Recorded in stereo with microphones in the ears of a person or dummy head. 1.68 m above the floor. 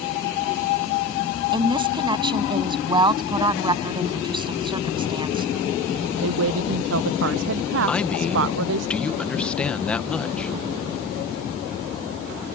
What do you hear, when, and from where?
1.5 s a woman speaking: 20° right (ahead or behind)
6.2 s a woman speaking: 70° right (ahead or behind)
7.9 s a man speaking: 5° left (ahead or behind)